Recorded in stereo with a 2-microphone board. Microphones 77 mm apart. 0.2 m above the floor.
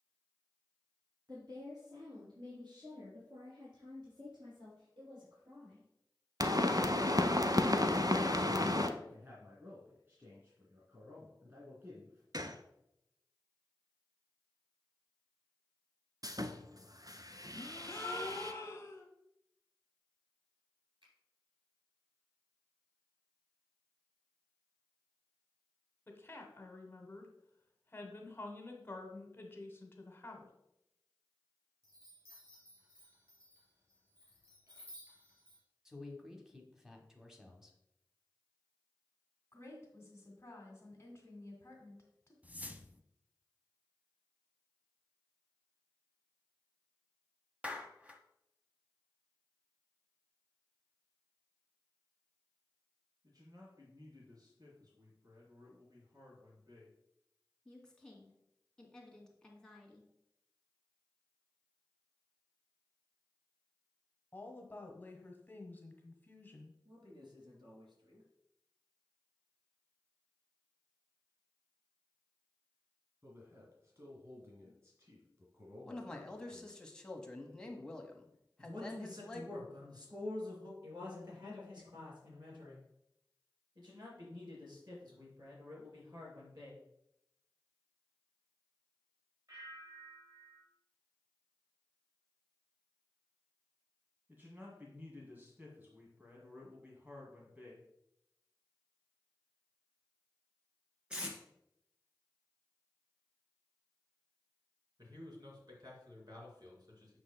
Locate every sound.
1.3 s a woman speaking: 55° right (ahead or behind), 1.8 m; by 5.8 s 75° right (ahead or behind), 4.5 m
6.4 s a pop: 50° right (ahead or behind), 0.6 m
9.0 s a man speaking: 30° right (ahead or behind), 2.5 m
12.3 s a gunshot: 55° right (ahead or behind), 0.6 m
16.2 s sawing: 50° right (ahead or behind), 0.5 m
17.5 s a gasp: 30° left (ahead or behind), 1.0 m
21.0 s a finger snap: 75° right (ahead or behind), 4.5 m
26.1 s a woman speaking: 25° left (ahead or behind), 1.3 m
31.8 s a chime: 40° right (ahead or behind), 4.5 m
35.9 s a man speaking: 5° right (ahead or behind), 1.2 m
39.5 s a woman speaking: 30° left (ahead or behind), 2 m
42.4 s a whoosh: 20° right (ahead or behind), 0.6 m
47.6 s a clap: 15° right (ahead or behind), 0.9 m
53.2 s a man speaking: 50° right (ahead or behind), 2 m
57.6 s a woman speaking: 10° left (ahead or behind), 1.9 m
64.3 s a woman speaking: 20° left (ahead or behind), 1.3 m
66.8 s a man speaking: 70° right (ahead or behind), 3 m
73.2 s a man speaking: 35° right (ahead or behind), 3 m
75.8 s a man speaking: 10° left (ahead or behind), 1.0 m
78.6 s a man speaking: 60° right (ahead or behind), 3 m
80.8 s a man speaking: 60° right (ahead or behind), 4.5 m
83.8 s a man speaking: 55° right (ahead or behind), 3.5 m
89.5 s a bell: 50° right (ahead or behind), 3.5 m
94.3 s a man speaking: 20° right (ahead or behind), 1.7 m
101.1 s tape being pulled: 10° right (ahead or behind), 1.7 m
105.0 s a man speaking: 55° right (ahead or behind), 2.5 m